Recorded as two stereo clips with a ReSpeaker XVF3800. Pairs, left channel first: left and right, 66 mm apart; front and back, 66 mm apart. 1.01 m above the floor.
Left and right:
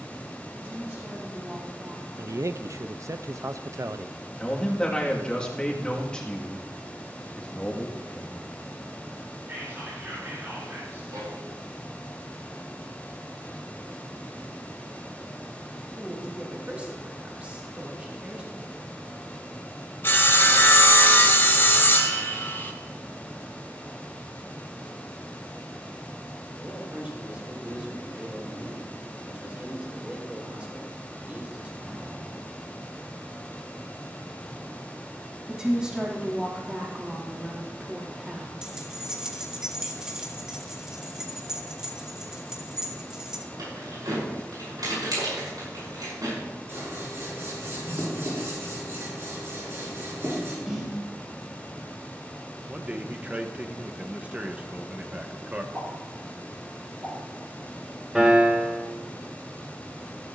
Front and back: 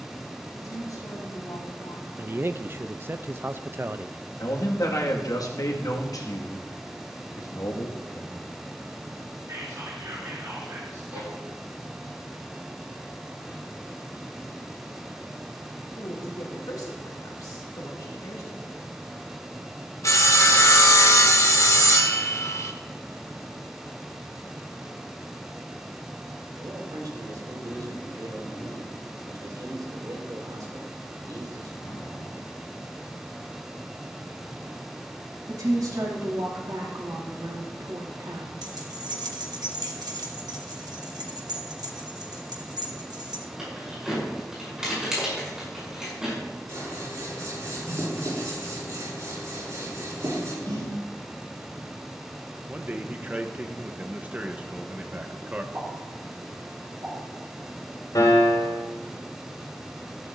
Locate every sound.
0.5 s a woman speaking: 35° right, 6.5 m
2.2 s a man speaking: 125° right, 0.6 m
4.4 s a man speaking: 15° left, 1.8 m
9.5 s whispering: 145° right, 3 m
11.1 s a violin: 110° right, 7 m
16.0 s a woman speaking: 20° right, 2.5 m
20.0 s sawing: 35° left, 1.2 m
26.6 s a man speaking: 160° right, 4 m
31.8 s an explosion: 5° right, 3 m
35.5 s a woman speaking: 170° right, 2.5 m
38.6 s keys jangling: 170° right, 1.4 m
43.6 s keys jangling: 100° right, 6 m
46.7 s scissors: 140° right, 5 m
50.6 s a snare drum: 165° right, 6 m
52.7 s a man speaking: 135° right, 0.8 m
55.7 s a pop: 145° right, 5.5 m
58.1 s a piano: 20° right, 4.5 m